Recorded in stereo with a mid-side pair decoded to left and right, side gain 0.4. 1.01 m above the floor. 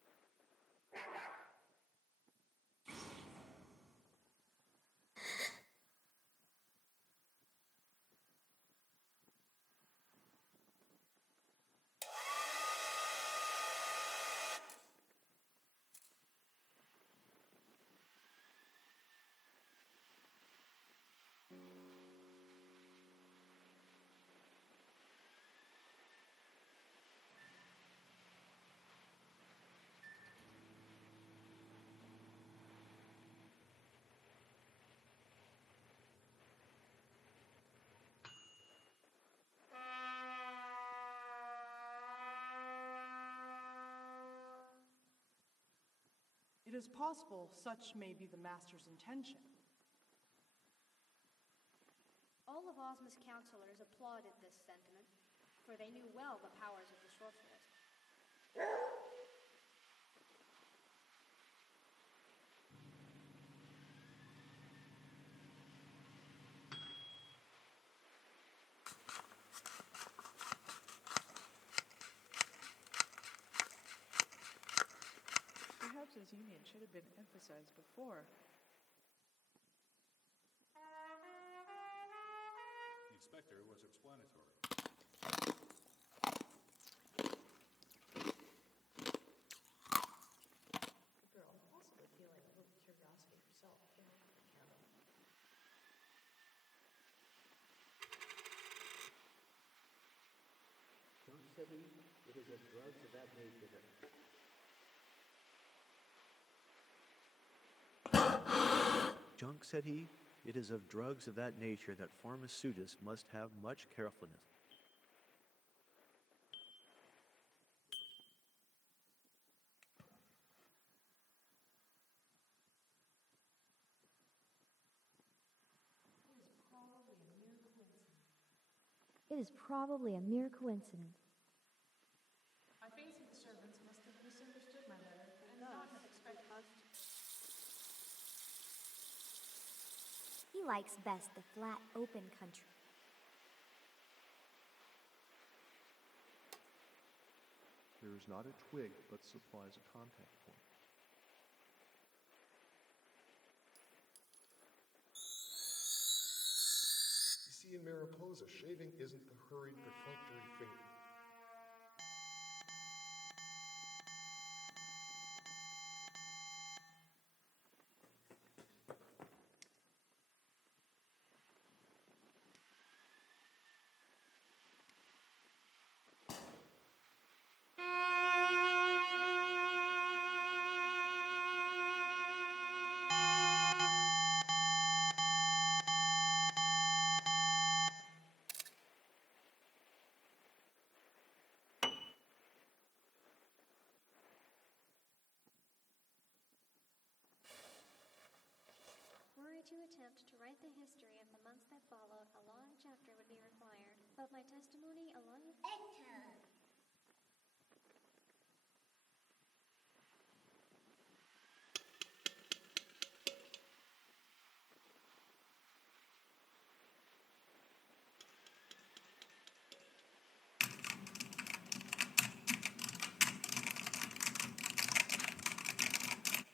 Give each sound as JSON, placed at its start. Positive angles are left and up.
{"t": 0.9, "sound": "a dog barking", "azimuth_deg": 5, "distance_m": 6.0}
{"t": 2.9, "sound": "an explosion", "azimuth_deg": -10, "distance_m": 7.0}
{"t": 5.2, "sound": "a gasp", "azimuth_deg": 0, "distance_m": 0.5}
{"t": 12.0, "sound": "a hair dryer", "azimuth_deg": 10, "distance_m": 3.5}
{"t": 14.7, "sound": "a camera shutter", "azimuth_deg": 20, "distance_m": 8.5}
{"t": 21.5, "sound": "a guitar", "azimuth_deg": 10, "distance_m": 8.0}
{"t": 27.3, "sound": "a microwave", "azimuth_deg": -35, "distance_m": 6.0}
{"t": 33.6, "sound": "a microwave", "azimuth_deg": 30, "distance_m": 2.5}
{"t": 39.7, "sound": "a trumpet", "azimuth_deg": 30, "distance_m": 6.5}
{"t": 46.7, "sound": "a woman speaking", "azimuth_deg": -5, "distance_m": 2.0}
{"t": 52.5, "sound": "a woman speaking", "azimuth_deg": 45, "distance_m": 2.5}
{"t": 58.5, "sound": "a dog barking", "azimuth_deg": 0, "distance_m": 8.0}
{"t": 62.7, "sound": "a microwave", "azimuth_deg": 40, "distance_m": 6.5}
{"t": 68.9, "sound": "scissors", "azimuth_deg": 65, "distance_m": 0.8}
{"t": 75.8, "sound": "a woman speaking", "azimuth_deg": 10, "distance_m": 1.6}
{"t": 80.8, "sound": "a trumpet", "azimuth_deg": 5, "distance_m": 8.0}
{"t": 83.1, "sound": "a man speaking", "azimuth_deg": 60, "distance_m": 3.0}
{"t": 84.6, "sound": "chewing", "azimuth_deg": 25, "distance_m": 0.6}
{"t": 91.2, "sound": "a woman speaking", "azimuth_deg": 70, "distance_m": 4.5}
{"t": 98.0, "sound": "a dropped coin", "azimuth_deg": -70, "distance_m": 1.8}
{"t": 101.2, "sound": "a man speaking", "azimuth_deg": -10, "distance_m": 3.5}
{"t": 104.0, "sound": "a thud", "azimuth_deg": 5, "distance_m": 6.0}
{"t": 108.0, "sound": "breathing", "azimuth_deg": 40, "distance_m": 1.0}
{"t": 109.4, "sound": "a man speaking", "azimuth_deg": -5, "distance_m": 0.6}
{"t": 114.7, "sound": "a bell", "azimuth_deg": 60, "distance_m": 1.3}
{"t": 119.8, "sound": "a splash", "azimuth_deg": 30, "distance_m": 3.5}
{"t": 126.3, "sound": "a woman speaking", "azimuth_deg": 55, "distance_m": 8.0}
{"t": 129.3, "sound": "a woman speaking", "azimuth_deg": -15, "distance_m": 0.6}
{"t": 132.8, "sound": "a woman speaking", "azimuth_deg": 20, "distance_m": 9.0}
{"t": 135.4, "sound": "a woman speaking", "azimuth_deg": 25, "distance_m": 2.5}
{"t": 136.9, "sound": "a running tap", "azimuth_deg": -40, "distance_m": 2.5}
{"t": 140.5, "sound": "a woman speaking", "azimuth_deg": -15, "distance_m": 1.1}
{"t": 146.5, "sound": "a drawer", "azimuth_deg": -50, "distance_m": 1.7}
{"t": 148.0, "sound": "a man speaking", "azimuth_deg": -30, "distance_m": 1.0}
{"t": 153.8, "sound": "a clink", "azimuth_deg": -10, "distance_m": 8.5}
{"t": 155.2, "sound": "a chime", "azimuth_deg": 10, "distance_m": 3.5}
{"t": 157.5, "sound": "a man speaking", "azimuth_deg": 55, "distance_m": 3.5}
{"t": 159.7, "sound": "a trumpet", "azimuth_deg": 45, "distance_m": 7.5}
{"t": 162.0, "sound": "an alarm", "azimuth_deg": -35, "distance_m": 2.5}
{"t": 168.0, "sound": "running footsteps", "azimuth_deg": 40, "distance_m": 4.0}
{"t": 169.6, "sound": "a finger snap", "azimuth_deg": -5, "distance_m": 1.6}
{"t": 176.3, "sound": "a gunshot", "azimuth_deg": 55, "distance_m": 5.5}
{"t": 177.8, "sound": "a violin", "azimuth_deg": -30, "distance_m": 0.8}
{"t": 183.1, "sound": "an alarm", "azimuth_deg": 10, "distance_m": 3.0}
{"t": 188.5, "sound": "a camera shutter", "azimuth_deg": -45, "distance_m": 1.6}
{"t": 191.8, "sound": "a piano", "azimuth_deg": -5, "distance_m": 0.6}
{"t": 197.4, "sound": "a zipper", "azimuth_deg": -15, "distance_m": 5.5}
{"t": 199.4, "sound": "a woman speaking", "azimuth_deg": 10, "distance_m": 3.5}
{"t": 205.6, "sound": "a child speaking", "azimuth_deg": -25, "distance_m": 5.5}
{"t": 211.8, "sound": "tapping", "azimuth_deg": -65, "distance_m": 1.1}
{"t": 218.2, "sound": "tapping", "azimuth_deg": -15, "distance_m": 9.5}
{"t": 220.6, "sound": "typing on a keyboard", "azimuth_deg": 45, "distance_m": 0.6}